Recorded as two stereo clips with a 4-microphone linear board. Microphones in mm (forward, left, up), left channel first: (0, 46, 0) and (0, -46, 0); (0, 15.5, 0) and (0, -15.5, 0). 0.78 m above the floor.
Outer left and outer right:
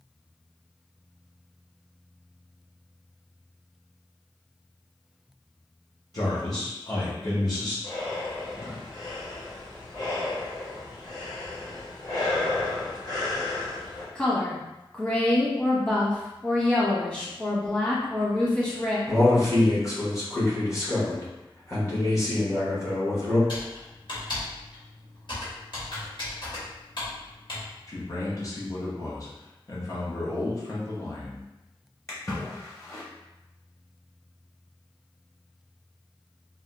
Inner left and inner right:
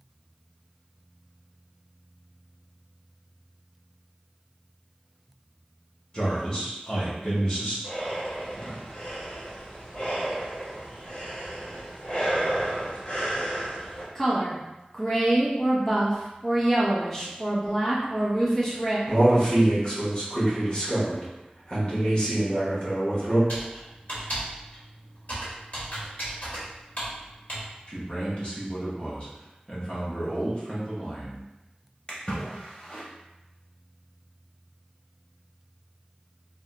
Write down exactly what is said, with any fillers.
Jarvis, hi, can Missus Color, gray or buff or yellowish or black or roofish red. Lord Felix was quickly discovered, and Lacey and Agatha were thrown. She ran to see what it was, and found her old friend the lion.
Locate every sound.
6.1 s a man speaking: 45° left (ahead or behind), 0.9 m
7.8 s breathing: 40° left (ahead or behind), 1.1 m
14.2 s a woman speaking: 10° left (ahead or behind), 0.9 m
19.1 s a man speaking: 30° left (ahead or behind), 1.2 m
23.5 s typing on a keyboard: 55° left (ahead or behind), 1.4 m
27.9 s a man speaking: 35° left (ahead or behind), 0.8 m
32.1 s a splash: 35° left (ahead or behind), 0.8 m